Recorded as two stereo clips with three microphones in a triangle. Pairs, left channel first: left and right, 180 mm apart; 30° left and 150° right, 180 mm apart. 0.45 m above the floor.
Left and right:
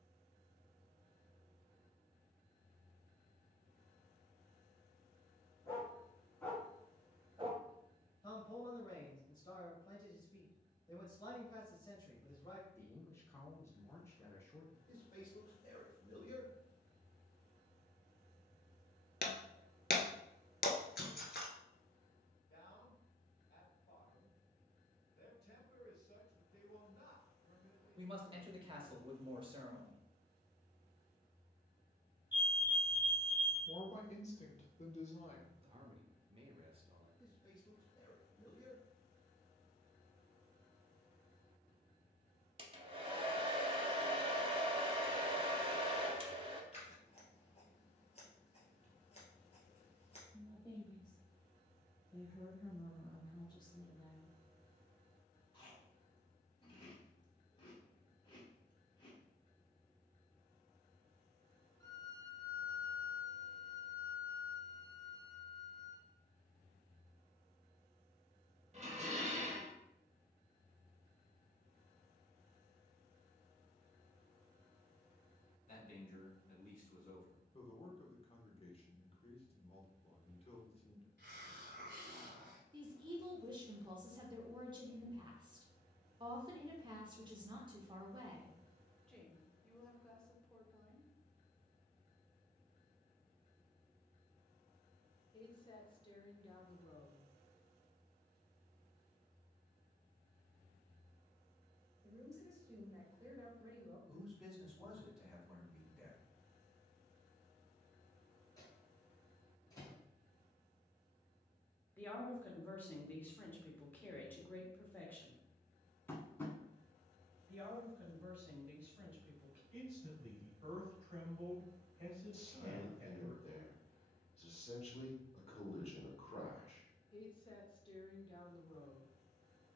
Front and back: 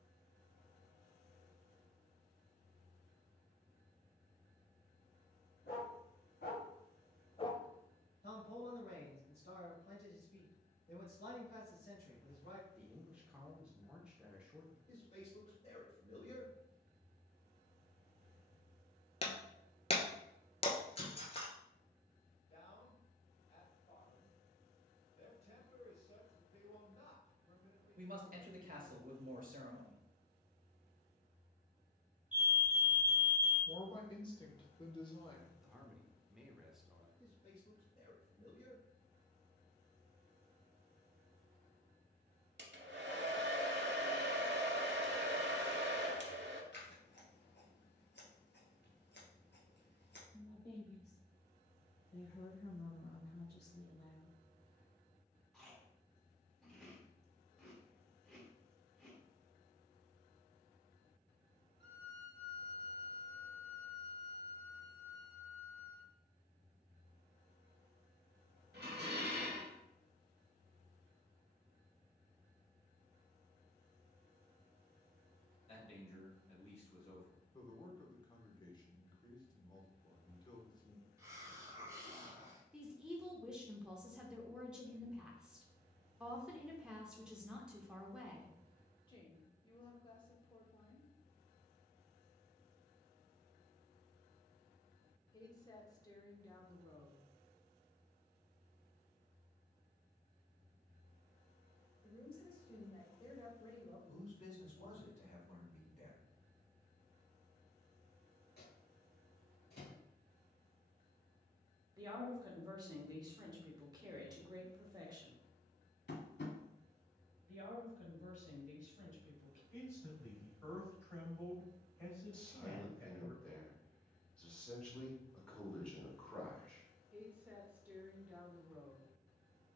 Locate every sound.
5.7 s a dog barking: 15° left, 2.0 m; by 7.6 s 55° right, 0.5 m
8.2 s a man speaking: 30° left, 1.8 m
12.7 s a man speaking: 135° left, 0.8 m
14.9 s a man speaking: 70° left, 2 m
19.2 s breaking glass: 80° left, 0.8 m
22.5 s a man speaking: 80° left, 2 m
28.0 s a man speaking: 145° right, 1.0 m
32.3 s a fire alarm: 135° left, 1.8 m
33.7 s a woman speaking: 75° left, 1.0 m
35.6 s a man speaking: 65° right, 0.8 m
37.2 s a man speaking: 30° left, 2 m
42.6 s a hair dryer: 150° right, 0.7 m
46.7 s scissors: 35° left, 1.7 m
50.3 s a woman speaking: 25° left, 1.7 m
55.5 s chewing: 115° left, 1.5 m
61.8 s a violin: 20° left, 1.3 m
68.7 s dishes clattering: 140° right, 1.0 m
75.7 s a man speaking: 70° left, 2.0 m
77.5 s a man speaking: 75° left, 1.0 m
81.2 s a hiss: 75° right, 1.0 m
82.7 s a woman speaking: 70° right, 0.8 m
89.1 s a woman speaking: 10° left, 0.9 m
95.3 s a woman speaking: 70° left, 0.8 m
102.0 s a woman speaking: 25° right, 2 m
104.1 s a man speaking: 5° right, 2.0 m
108.6 s a microwave: 25° left, 1.6 m
112.0 s a woman speaking: 160° left, 1.3 m
116.1 s tapping: 15° left, 0.8 m
117.5 s a woman speaking: 10° right, 2 m
119.7 s a man speaking: 45° right, 2 m
122.3 s a man speaking: 110° left, 1.4 m
127.1 s a woman speaking: 135° left, 1.0 m